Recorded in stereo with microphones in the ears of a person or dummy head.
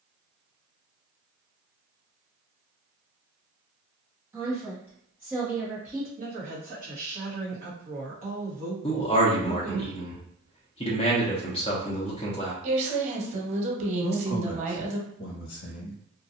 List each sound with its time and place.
4.3 s a woman speaking: 10° right (ahead or behind), 0.8 m
6.2 s a woman speaking: 40° right (ahead or behind), 1.0 m
8.8 s a man speaking: 25° left (ahead or behind), 0.8 m
12.6 s a woman speaking: 40° right (ahead or behind), 1.0 m
14.0 s a man speaking: 80° left, 1.2 m